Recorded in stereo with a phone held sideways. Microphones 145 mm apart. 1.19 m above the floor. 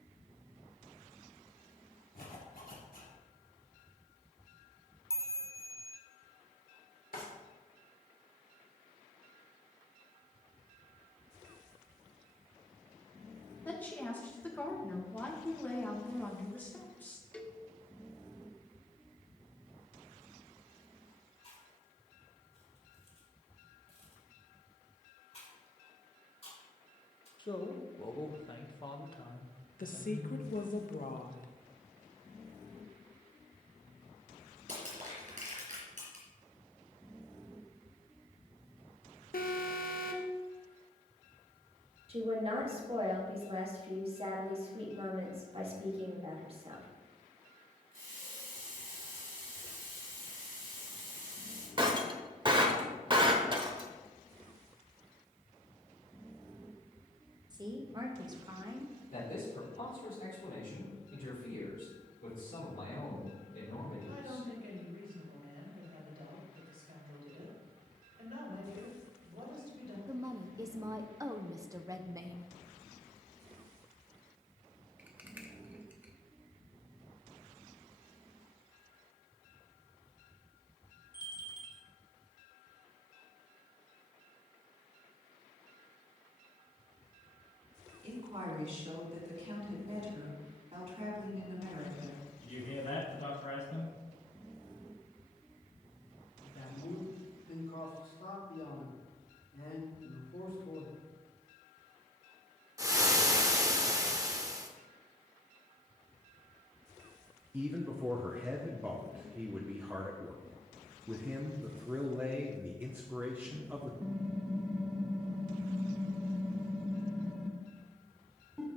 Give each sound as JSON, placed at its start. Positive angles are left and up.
{"t": 2.1, "sound": "a zipper", "side_deg": 80, "distance_m": 2.5}
{"t": 5.1, "sound": "a chime", "side_deg": 15, "distance_m": 0.6}
{"t": 7.1, "sound": "a drawer", "side_deg": 75, "distance_m": 2.5}
{"t": 13.7, "sound": "a woman speaking", "side_deg": 10, "distance_m": 1.6}
{"t": 17.3, "sound": "a cowbell", "side_deg": 10, "distance_m": 0.8}
{"t": 21.4, "sound": "chewing", "side_deg": 45, "distance_m": 2.5}
{"t": 27.4, "sound": "a man speaking", "side_deg": 35, "distance_m": 1.1}
{"t": 29.8, "sound": "a woman speaking", "side_deg": 70, "distance_m": 0.9}
{"t": 34.7, "sound": "crushing", "side_deg": -60, "distance_m": 4.0}
{"t": 39.3, "sound": "an alarm", "side_deg": 85, "distance_m": 0.9}
{"t": 42.1, "sound": "a woman speaking", "side_deg": -40, "distance_m": 1.8}
{"t": 47.9, "sound": "a running tap", "side_deg": -70, "distance_m": 4.0}
{"t": 51.8, "sound": "breaking glass", "side_deg": -35, "distance_m": 1.0}
{"t": 57.5, "sound": "a woman speaking", "side_deg": -30, "distance_m": 1.4}
{"t": 59.1, "sound": "a man speaking", "side_deg": 75, "distance_m": 4.0}
{"t": 64.1, "sound": "a woman speaking", "side_deg": -85, "distance_m": 3.5}
{"t": 70.1, "sound": "a woman speaking", "side_deg": -25, "distance_m": 0.6}
{"t": 75.0, "sound": "a rattle", "side_deg": -10, "distance_m": 0.9}
{"t": 81.1, "sound": "a bell", "side_deg": 30, "distance_m": 1.0}
{"t": 88.0, "sound": "a woman speaking", "side_deg": -50, "distance_m": 3.0}
{"t": 92.4, "sound": "a man speaking", "side_deg": 65, "distance_m": 4.0}
{"t": 96.4, "sound": "a man speaking", "side_deg": 80, "distance_m": 2.5}
{"t": 102.8, "sound": "frying", "side_deg": -25, "distance_m": 0.9}
{"t": 107.5, "sound": "a man speaking", "side_deg": -15, "distance_m": 0.8}
{"t": 114.0, "sound": "typing on a keyboard", "side_deg": -5, "distance_m": 1.2}